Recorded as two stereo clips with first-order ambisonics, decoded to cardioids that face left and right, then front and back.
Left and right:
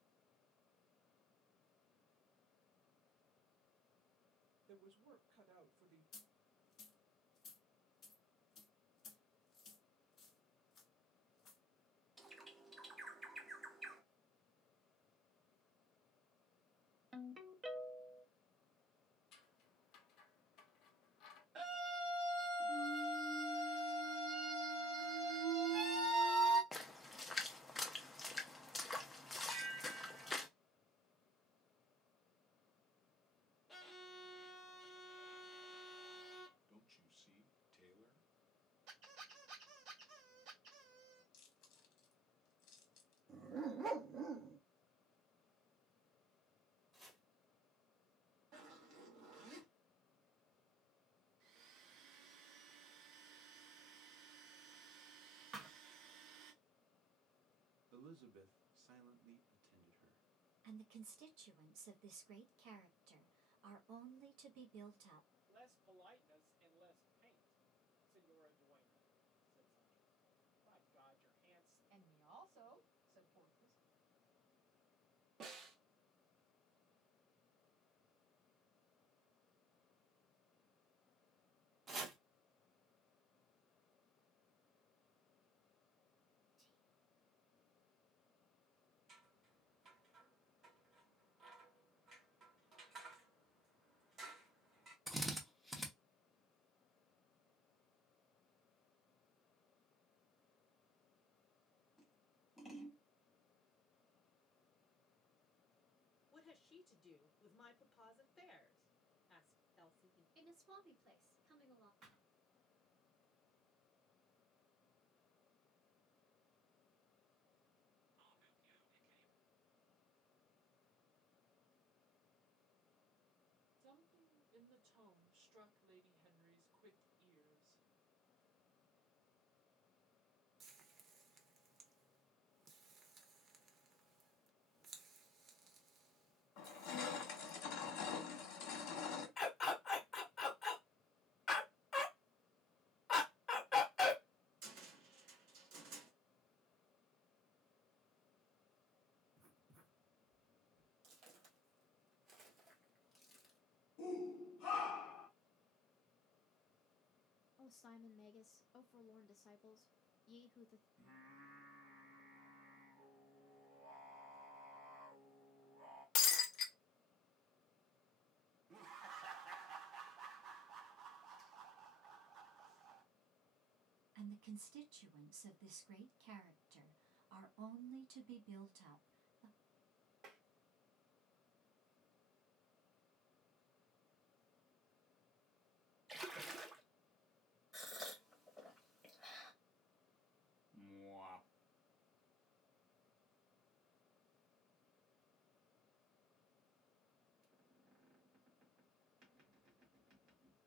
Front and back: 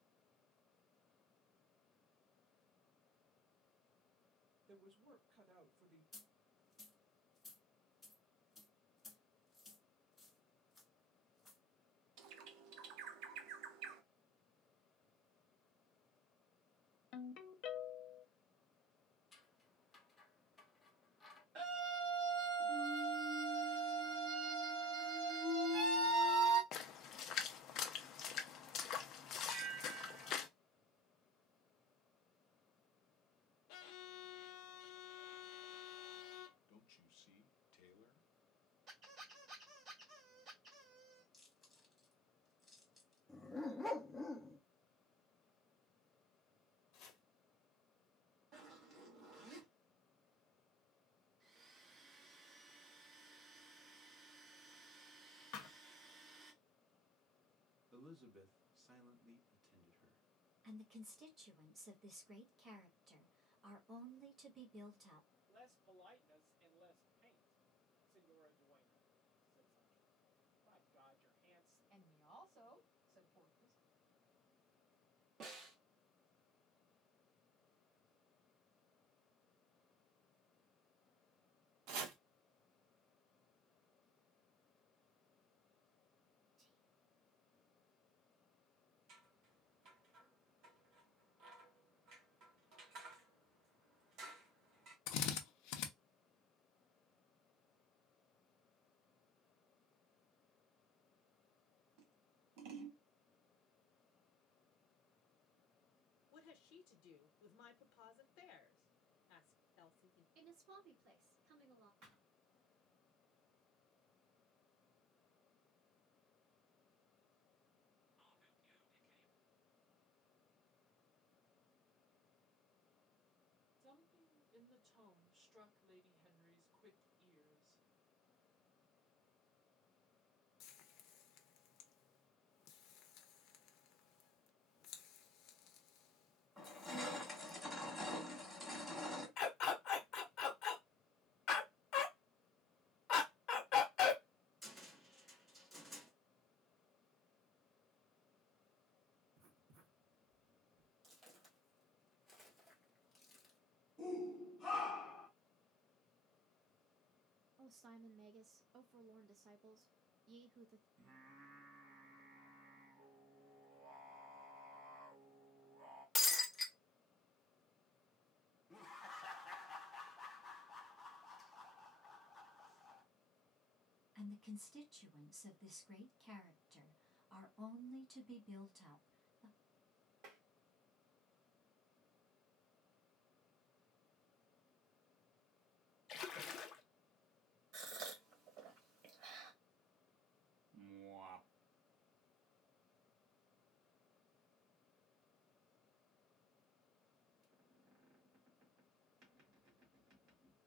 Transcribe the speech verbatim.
There was work cut out for the Elizabeth silently attended her. And the constituents of this great character are only to be built up. Less politeness and less paint, Senora Duena, said Sancho. By God, you're handsome. And me also, said Porthos. What has she to do with my papa's affairs? Asked Elsie. In a swampy place, coming along. I'll help you, Nicky. Something in the tone struck Lady Henry's quick ears. O Simon Magus, O forlorn disciples, ye who the... And the constituents of this great character are only to be built up.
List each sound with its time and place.
4.7 s a woman speaking: 115° right, 1.3 m
6.1 s a dropped coin: 75° left, 1.1 m
12.2 s a bird: 170° right, 0.6 m
17.1 s a ringtone: 20° right, 0.8 m
19.3 s scissors: 75° left, 0.7 m
21.6 s a scream: 150° right, 1.6 m
26.7 s a splash: 15° left, 0.5 m
29.5 s a bell: 160° right, 1.8 m
33.7 s a violin: straight ahead, 0.6 m
36.7 s a man speaking: 5° left, 0.8 m
38.9 s a squeak: 125° right, 1.8 m
41.3 s chewing: 85° left, 1.2 m
43.3 s a dog barking: 80° right, 0.5 m
46.9 s chopping: 5° right, 0.9 m
48.5 s a zipper: 125° right, 1.6 m
51.4 s a blender: 115° right, 0.5 m
55.5 s a thud: 25° right, 0.7 m
57.9 s a man speaking: 105° right, 1.6 m
60.6 s a woman speaking: 110° right, 1.3 m
65.5 s a man speaking: 130° right, 1.7 m
71.9 s a woman speaking: 125° right, 2 m
75.4 s a snare drum: 135° right, 1.2 m
81.9 s chopping: 155° right, 0.8 m
86.6 s whispering: 175° right, 0.7 m
89.1 s scissors: 150° right, 1.2 m
95.1 s a drill: 5° right, 0.6 m
102.0 s scissors: straight behind, 1.2 m
106.3 s a woman speaking: 20° left, 0.9 m
110.3 s a woman speaking: 155° right, 2 m
112.0 s a thud: 140° right, 2 m
118.2 s whispering: 90° right, 0.6 m
123.8 s a woman speaking: 110° right, 2 m
130.6 s frying: 30° right, 0.6 m
136.6 s crushing: 95° left, 1.2 m
139.4 s a dog barking: 25° left, 1.0 m
144.6 s a cupboard door: 100° right, 1.6 m
149.4 s writing: 160° right, 1.8 m
151.0 s footsteps: 110° right, 1.8 m; by 153.6 s 50° left, 1.1 m
154.0 s a shout: 75° left, 1.1 m
157.6 s a woman speaking: 135° left, 0.5 m
161.0 s singing: 140° right, 2 m
166.2 s breaking glass: 75° left, 0.6 m
168.7 s laughter: 70° right, 0.8 m
174.2 s a woman speaking: 100° right, 1.3 m
180.2 s tapping: 145° right, 1.3 m
186.1 s a splash: 20° right, 0.6 m
187.7 s a gasp: straight behind, 1.2 m
190.7 s a man speaking: straight behind, 0.7 m
197.4 s a squeak: 140° right, 1.7 m